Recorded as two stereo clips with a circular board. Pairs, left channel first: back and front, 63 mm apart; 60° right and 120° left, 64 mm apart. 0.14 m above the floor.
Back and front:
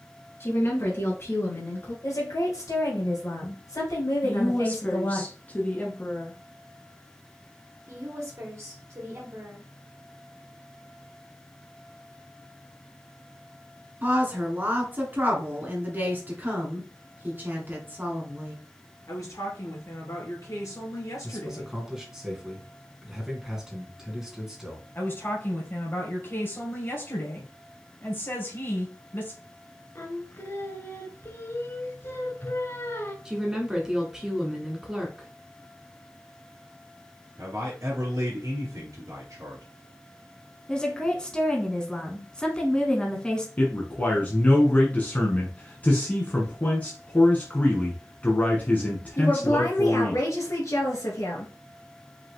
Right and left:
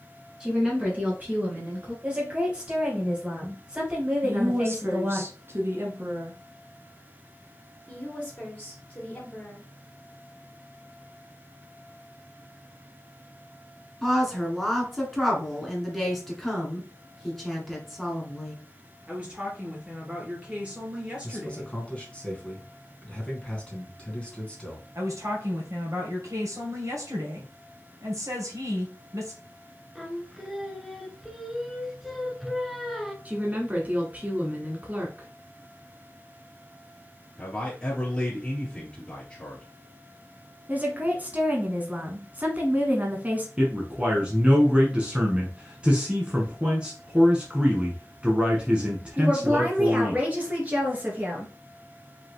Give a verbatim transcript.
Do you remember the old Pew woman in Cook? There's a great stirring in Islam, something moving on the face of the water. To the emperor. He who whispers to the emperor. Cause her lots of trouble in the days to come, he chanted solemnly. I was talking with him about your case only yesterday. This was accomplished safely, but having passed him, Teddy stood still. I was talking with him about your case only yesterday, and says he, Miss... I'm gonna be the bride. Do you remember the old Pew woman and clerk? Have I ever laid anything to thy chart? There's a great stirring in Islam, something moving on the face. It requires no great discernment to see from whence Horace Greeley derived his intense love for You were blindly, outrageously jealous of him.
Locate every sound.
0.4 s a woman speaking: 170° right, 2.0 m; by 1.9 s 155° left, 2.5 m
2.0 s a woman speaking: 170° right, 3 m
4.2 s a woman speaking: 125° left, 1.3 m
7.9 s a woman speaking: 5° right, 2.5 m
14.0 s a woman speaking: 25° left, 1.7 m
19.1 s a woman speaking: 175° right, 2.5 m
21.2 s a man speaking: 65° right, 1.7 m
24.9 s a woman speaking: 135° left, 2.5 m
29.9 s singing: 150° right, 0.8 m
33.2 s a woman speaking: 75° left, 1.4 m
37.4 s a man speaking: 20° left, 2.5 m
40.7 s a woman speaking: 120° left, 1.1 m
43.6 s a man speaking: 170° left, 1.2 m
49.2 s a woman speaking: straight behind, 2 m